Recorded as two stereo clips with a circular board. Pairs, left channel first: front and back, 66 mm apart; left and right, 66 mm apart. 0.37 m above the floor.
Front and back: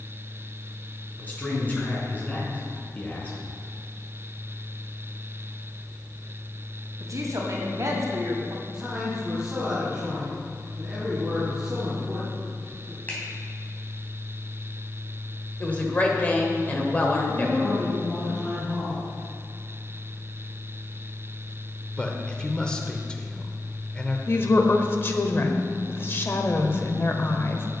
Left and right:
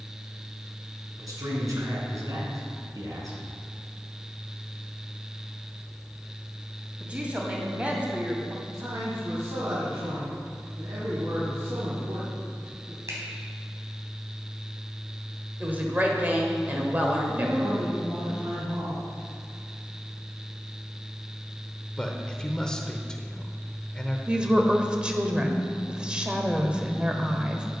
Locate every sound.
1.2 s a man speaking: 65° right, 3.5 m
7.0 s a woman speaking: 160° right, 2 m
8.6 s a man speaking: 105° right, 3 m
13.1 s a finger snap: 65° right, 3 m
15.6 s a woman speaking: 50° right, 1.7 m
17.3 s a woman speaking: 80° right, 4 m
22.0 s a man speaking: 40° left, 0.9 m
24.3 s a woman speaking: 25° right, 1.1 m